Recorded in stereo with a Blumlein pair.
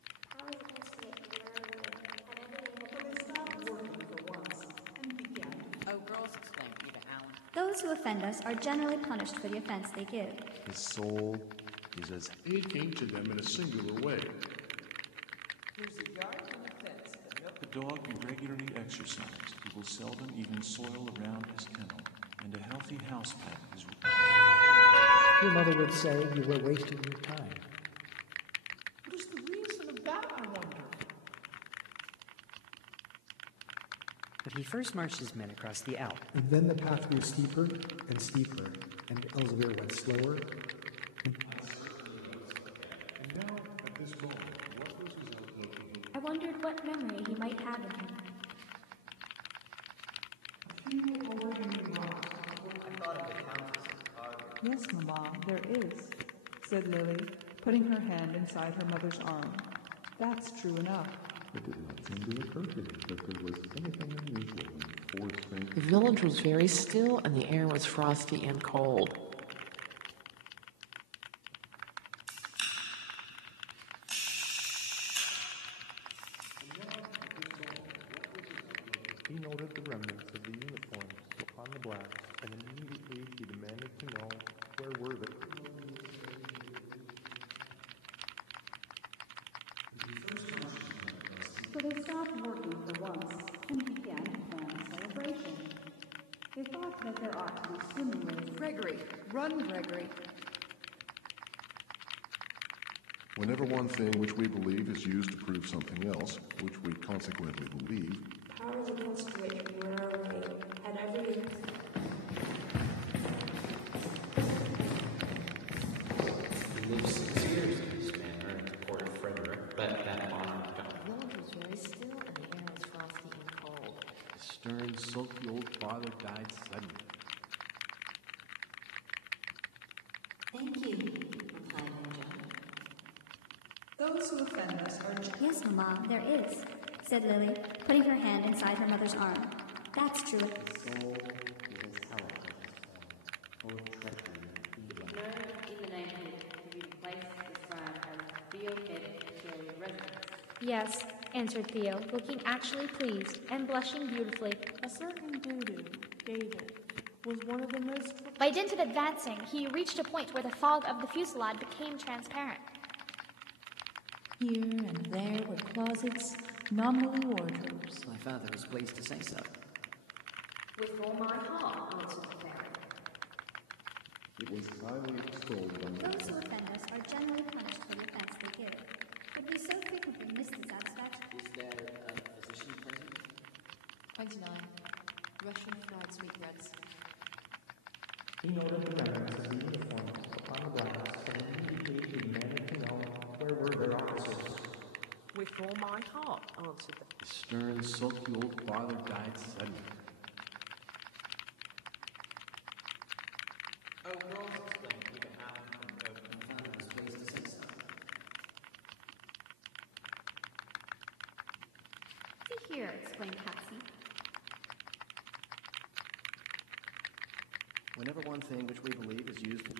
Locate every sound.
0.2 s a woman speaking: 15° left, 4.5 m; by 3.9 s 15° right, 7.5 m
2.9 s a woman speaking: 20° left, 4.5 m
5.9 s a woman speaking: 65° left, 0.8 m
7.5 s a woman speaking: 20° right, 1.2 m
10.7 s a man speaking: 25° left, 0.8 m
12.4 s a man speaking: 60° left, 1.1 m
15.8 s a woman speaking: 50° left, 2.5 m
17.6 s a man speaking: 25° right, 1.8 m
24.0 s a siren: 5° right, 8 m
25.4 s a man speaking: 35° left, 1.1 m
29.1 s a woman speaking: 40° right, 1.9 m
34.5 s a man speaking: 15° left, 0.7 m
36.3 s a man speaking: 60° left, 0.7 m
41.4 s a man speaking: 65° left, 10 m
43.2 s a man speaking: 65° right, 1.4 m
46.1 s a woman speaking: straight ahead, 2.5 m
50.6 s a woman speaking: 55° right, 9 m
52.8 s a man speaking: 15° left, 5.5 m
54.6 s a woman speaking: 55° left, 0.6 m
61.5 s a man speaking: 15° left, 1.6 m
65.8 s a woman speaking: 45° right, 0.7 m
72.3 s a camera shutter: 5° right, 9.5 m
76.6 s a man speaking: 40° left, 3.5 m
79.3 s a man speaking: 15° left, 1.2 m
85.4 s a man speaking: 55° left, 9.5 m
89.9 s a man speaking: 70° right, 4 m
91.7 s a woman speaking: 5° left, 2.5 m
98.6 s a woman speaking: 25° left, 1.7 m
103.4 s a man speaking: 40° left, 1.0 m
108.5 s a woman speaking: 40° right, 3.5 m
111.5 s running footsteps: 35° left, 5 m
116.8 s a man speaking: 45° right, 3.5 m
120.9 s a woman speaking: 50° left, 1.9 m
124.3 s a man speaking: 30° right, 1.3 m
130.5 s a woman speaking: 50° right, 4 m
134.0 s a woman speaking: 65° right, 2.5 m
135.4 s a woman speaking: 65° left, 0.7 m
140.6 s a man speaking: 45° left, 2 m
144.9 s a woman speaking: straight ahead, 3 m
150.6 s a woman speaking: 10° left, 1.2 m
154.8 s a woman speaking: 15° left, 1.5 m
158.4 s a woman speaking: 10° right, 0.9 m
164.4 s a woman speaking: 5° right, 1.8 m
168.1 s a man speaking: 40° right, 1.6 m
170.8 s a man speaking: 60° left, 2.5 m
174.4 s a man speaking: 45° left, 1.8 m
176.0 s a woman speaking: 65° right, 0.8 m
181.3 s a man speaking: 30° left, 4 m
184.1 s a woman speaking: 60° left, 1.5 m
188.4 s a man speaking: 60° left, 1.9 m
195.3 s a man speaking: 50° right, 0.6 m
197.2 s a man speaking: 45° right, 1.5 m
204.0 s a woman speaking: 10° left, 4.5 m
206.3 s a man speaking: 70° left, 2 m
212.5 s a woman speaking: 5° right, 1.5 m
218.0 s a man speaking: 45° right, 1.1 m